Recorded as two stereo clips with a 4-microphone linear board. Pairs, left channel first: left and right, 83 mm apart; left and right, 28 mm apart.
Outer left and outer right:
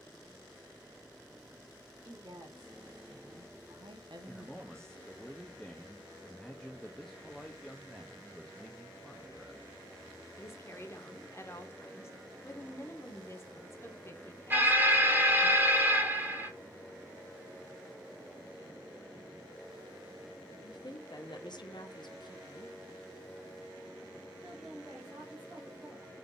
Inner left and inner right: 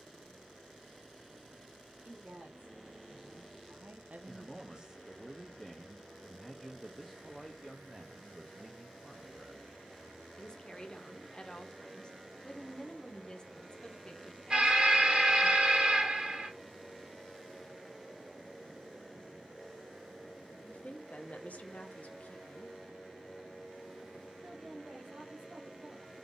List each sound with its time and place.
2.0 s a woman speaking: 50° right (ahead or behind), 1.9 m; by 5.0 s 25° right (ahead or behind), 1.0 m
4.3 s a man speaking: 5° left (ahead or behind), 0.5 m
10.4 s a woman speaking: 30° left (ahead or behind), 0.9 m
14.5 s an alarm: 25° right (ahead or behind), 1.4 m
20.6 s a woman speaking: 60° left (ahead or behind), 0.8 m
24.4 s a woman speaking: 10° right (ahead or behind), 1.7 m